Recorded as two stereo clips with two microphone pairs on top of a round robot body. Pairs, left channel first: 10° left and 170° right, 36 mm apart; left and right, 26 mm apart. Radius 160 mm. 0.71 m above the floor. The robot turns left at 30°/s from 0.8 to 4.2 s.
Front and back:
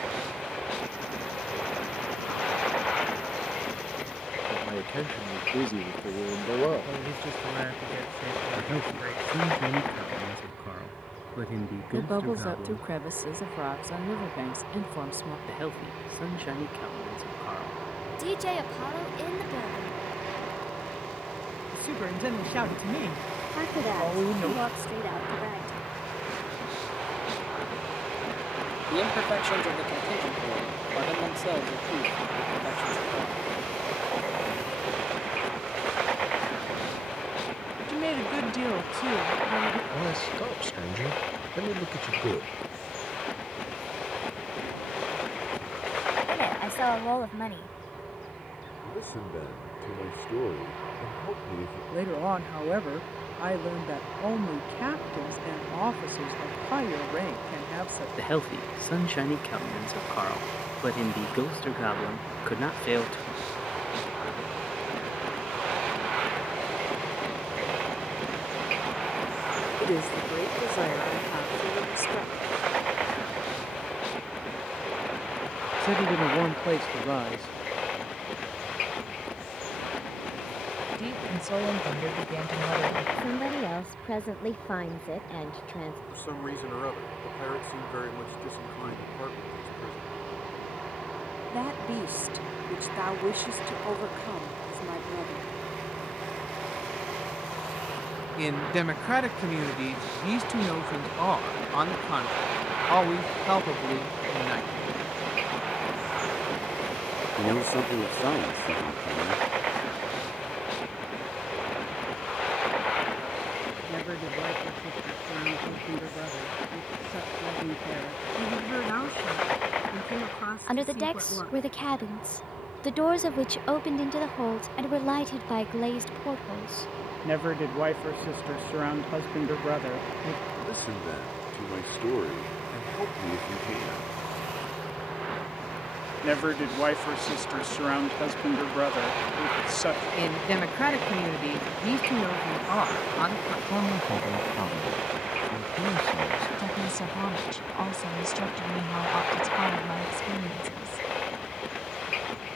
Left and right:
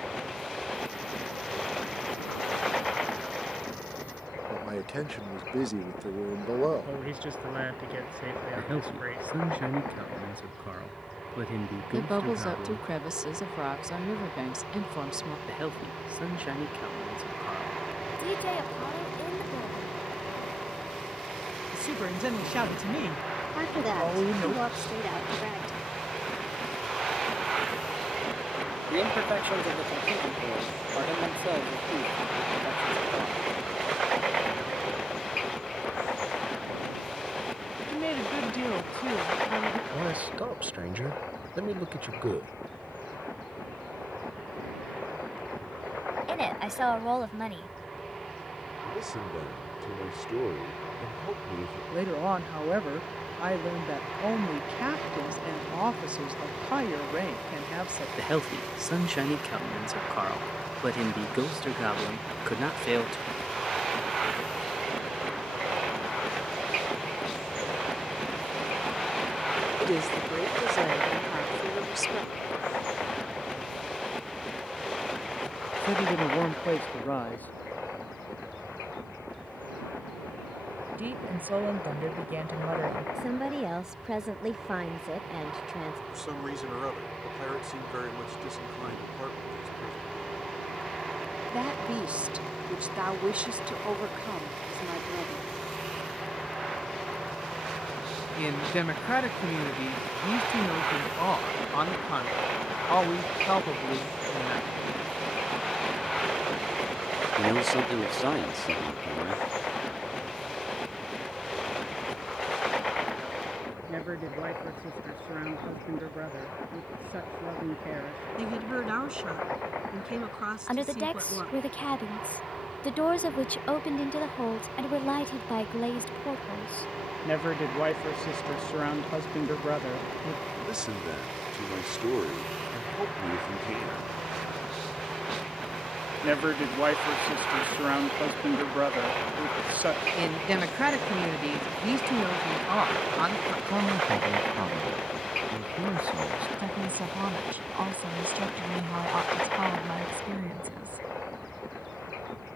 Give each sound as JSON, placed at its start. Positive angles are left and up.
{"t": 4.5, "sound": "a man speaking", "azimuth_deg": -20}
{"t": 6.8, "sound": "a man speaking", "azimuth_deg": -140}
{"t": 8.6, "sound": "a man speaking", "azimuth_deg": -130}
{"t": 11.9, "sound": "a woman speaking", "azimuth_deg": -150}
{"t": 15.5, "sound": "a man speaking", "azimuth_deg": -125}
{"t": 18.2, "sound": "a woman speaking", "azimuth_deg": 85}
{"t": 21.7, "sound": "a woman speaking", "azimuth_deg": -130}
{"t": 23.6, "sound": "a woman speaking", "azimuth_deg": -155}
{"t": 28.9, "sound": "a man speaking", "azimuth_deg": -75}
{"t": 37.9, "sound": "a woman speaking", "azimuth_deg": 75}
{"t": 39.9, "sound": "a man speaking", "azimuth_deg": -60}
{"t": 46.3, "sound": "a woman speaking", "azimuth_deg": -15}
{"t": 48.8, "sound": "a man speaking", "azimuth_deg": -20}
{"t": 51.9, "sound": "a woman speaking", "azimuth_deg": -135}
{"t": 58.2, "sound": "a man speaking", "azimuth_deg": -30}
{"t": 69.8, "sound": "a woman speaking", "azimuth_deg": -5}
{"t": 75.8, "sound": "a man speaking", "azimuth_deg": 75}
{"t": 81.0, "sound": "a woman speaking", "azimuth_deg": -95}
{"t": 83.2, "sound": "a woman speaking", "azimuth_deg": -30}
{"t": 86.1, "sound": "a man speaking", "azimuth_deg": -20}
{"t": 91.5, "sound": "a woman speaking", "azimuth_deg": -135}
{"t": 98.4, "sound": "a man speaking", "azimuth_deg": 85}
{"t": 107.4, "sound": "a man speaking", "azimuth_deg": 0}
{"t": 113.9, "sound": "a man speaking", "azimuth_deg": -65}
{"t": 118.4, "sound": "a woman speaking", "azimuth_deg": -35}
{"t": 120.7, "sound": "a woman speaking", "azimuth_deg": 55}
{"t": 127.2, "sound": "a man speaking", "azimuth_deg": 150}
{"t": 130.6, "sound": "a man speaking", "azimuth_deg": -30}
{"t": 136.2, "sound": "a man speaking", "azimuth_deg": -70}
{"t": 140.2, "sound": "a man speaking", "azimuth_deg": -35}
{"t": 143.7, "sound": "a man speaking", "azimuth_deg": -50}
{"t": 146.6, "sound": "a woman speaking", "azimuth_deg": -65}